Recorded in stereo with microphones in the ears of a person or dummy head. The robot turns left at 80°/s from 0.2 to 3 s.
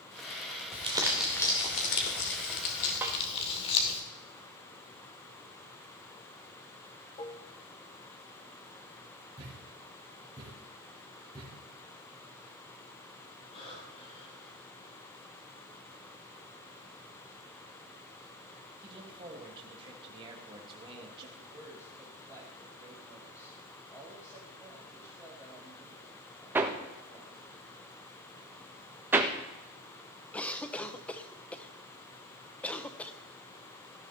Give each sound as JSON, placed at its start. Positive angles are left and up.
{"t": 0.7, "sound": "crumpling", "azimuth_deg": -140, "distance_m": 2.5}
{"t": 3.0, "sound": "a snare drum", "side_deg": -10, "distance_m": 2.5}
{"t": 7.2, "sound": "dishes clattering", "side_deg": 15, "distance_m": 0.8}
{"t": 9.4, "sound": "a thud", "side_deg": -20, "distance_m": 6.0}
{"t": 13.5, "sound": "breathing", "side_deg": 35, "distance_m": 7.0}
{"t": 18.8, "sound": "a man speaking", "side_deg": -25, "distance_m": 3.0}
{"t": 21.4, "sound": "a man speaking", "side_deg": 15, "distance_m": 9.5}
{"t": 26.6, "sound": "hammering", "side_deg": -10, "distance_m": 1.3}
{"t": 30.3, "sound": "a cough", "side_deg": 5, "distance_m": 1.1}